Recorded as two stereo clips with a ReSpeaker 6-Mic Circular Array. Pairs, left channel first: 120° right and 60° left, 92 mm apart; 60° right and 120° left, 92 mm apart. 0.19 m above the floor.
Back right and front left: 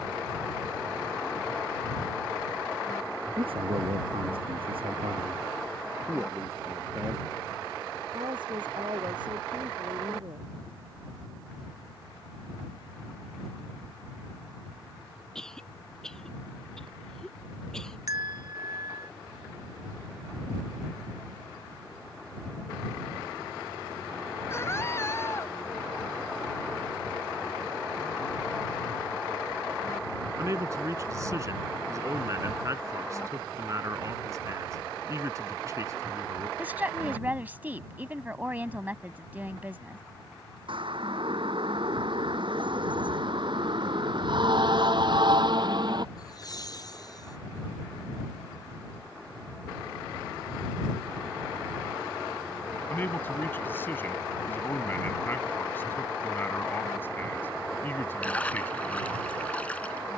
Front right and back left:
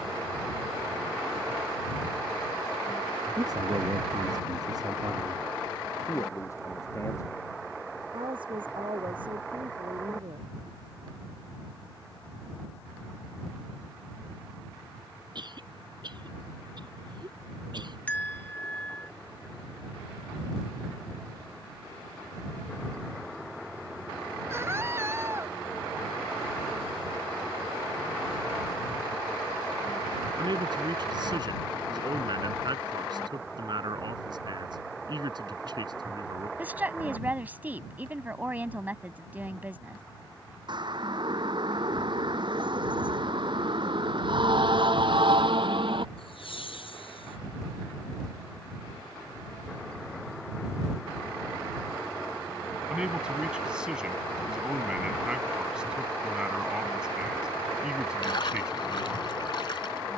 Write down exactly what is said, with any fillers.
Looks like what worked in this countryside by now. He at least understands it. Alice was always so painfully literate. Unable to reach a decision, his old men and Pat first took the matter off his hands, eager to dictate to new the rules. This struck me as rather steep, even for Oriental methods of doing business. Unable to reach a decision, his own men and Pat first took the matter off his hands, eager to dictate to new the rules.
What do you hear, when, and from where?
3.4 s a man speaking: 75° left
6.1 s a man speaking: straight ahead
8.1 s a woman speaking: 90° left
15.3 s a cough: 155° left
18.1 s a bell: 15° left
24.5 s a scream: straight behind
30.4 s a man speaking: 105° left
36.6 s a woman speaking: 90° left
40.7 s a siren: 85° left; by 46.1 s 95° left
46.2 s laughter: 75° right
52.9 s a man speaking: 170° right
58.2 s a splash: 50° right